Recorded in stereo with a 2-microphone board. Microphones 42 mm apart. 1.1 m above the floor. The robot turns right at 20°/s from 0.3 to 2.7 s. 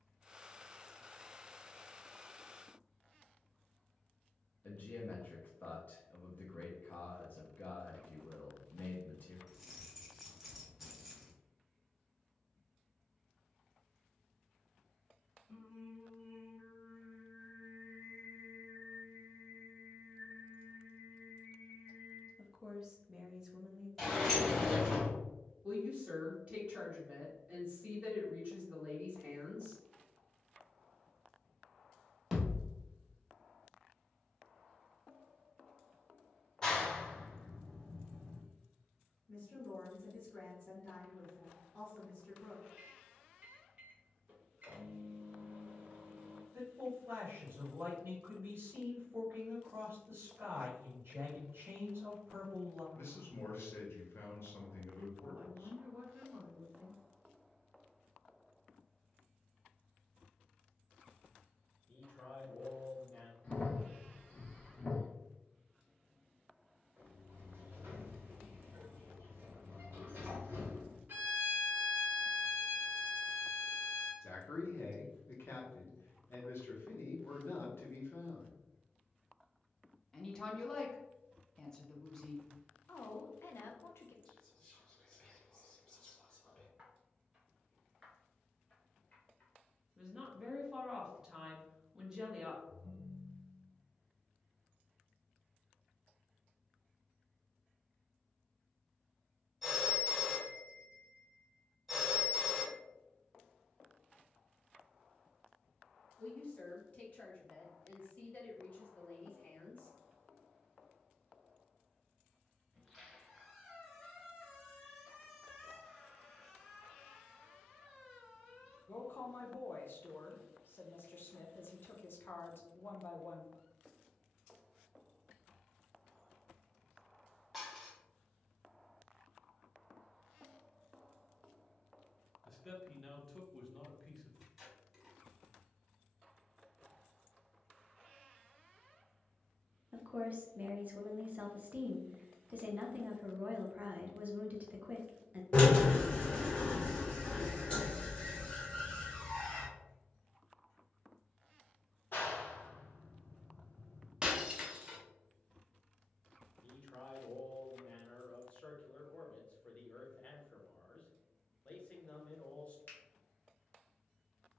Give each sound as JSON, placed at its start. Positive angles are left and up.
{"t": 4.6, "sound": "a man speaking", "side_deg": 40, "distance_m": 0.5}
{"t": 9.5, "sound": "keys jangling", "side_deg": -5, "distance_m": 0.5}
{"t": 15.5, "sound": "singing", "side_deg": 45, "distance_m": 0.9}
{"t": 22.4, "sound": "a woman speaking", "side_deg": -15, "distance_m": 0.5}
{"t": 24.0, "sound": "a sliding door", "side_deg": 0, "distance_m": 1.2}
{"t": 25.6, "sound": "a woman speaking", "side_deg": -30, "distance_m": 0.8}
{"t": 32.3, "sound": "a thud", "side_deg": 0, "distance_m": 1.3}
{"t": 36.6, "sound": "a clap", "side_deg": 15, "distance_m": 0.8}
{"t": 39.3, "sound": "a woman speaking", "side_deg": 20, "distance_m": 1.0}
{"t": 42.8, "sound": "a microwave", "side_deg": -40, "distance_m": 0.7}
{"t": 46.5, "sound": "a man speaking", "side_deg": -70, "distance_m": 0.9}
{"t": 53.0, "sound": "a man speaking", "side_deg": 75, "distance_m": 0.8}
{"t": 55.2, "sound": "a woman speaking", "side_deg": -50, "distance_m": 0.6}
{"t": 61.9, "sound": "a man speaking", "side_deg": 30, "distance_m": 0.8}
{"t": 63.4, "sound": "a crack", "side_deg": 35, "distance_m": 0.6}
{"t": 67.0, "sound": "a sliding door", "side_deg": -60, "distance_m": 1.0}
{"t": 71.1, "sound": "a violin", "side_deg": -50, "distance_m": 0.6}
{"t": 74.2, "sound": "a man speaking", "side_deg": 70, "distance_m": 0.7}
{"t": 80.1, "sound": "a woman speaking", "side_deg": 10, "distance_m": 0.5}
{"t": 82.9, "sound": "a woman speaking", "side_deg": 80, "distance_m": 0.5}
{"t": 84.2, "sound": "whispering", "side_deg": 15, "distance_m": 1.3}
{"t": 86.8, "sound": "footsteps", "side_deg": -25, "distance_m": 1.1}
{"t": 90.0, "sound": "a woman speaking", "side_deg": -20, "distance_m": 0.6}
{"t": 92.7, "sound": "a ringtone", "side_deg": -25, "distance_m": 0.9}
{"t": 99.6, "sound": "a phone ringing", "side_deg": -5, "distance_m": 1.1}
{"t": 106.2, "sound": "a woman speaking", "side_deg": 30, "distance_m": 1.1}
{"t": 112.7, "sound": "a squeak", "side_deg": 0, "distance_m": 1.5}
{"t": 118.9, "sound": "a woman speaking", "side_deg": 55, "distance_m": 0.5}
{"t": 127.5, "sound": "dishes clattering", "side_deg": -5, "distance_m": 0.6}
{"t": 132.4, "sound": "a man speaking", "side_deg": 0, "distance_m": 0.5}
{"t": 134.4, "sound": "tape being pulled", "side_deg": -5, "distance_m": 1.1}
{"t": 139.9, "sound": "a woman speaking", "side_deg": -40, "distance_m": 0.5}
{"t": 145.5, "sound": "a drill", "side_deg": 25, "distance_m": 0.9}
{"t": 152.1, "sound": "a clap", "side_deg": 55, "distance_m": 0.6}
{"t": 154.2, "sound": "breaking glass", "side_deg": -20, "distance_m": 0.5}
{"t": 156.6, "sound": "a man speaking", "side_deg": 30, "distance_m": 0.7}
{"t": 162.9, "sound": "a finger snap", "side_deg": 50, "distance_m": 0.8}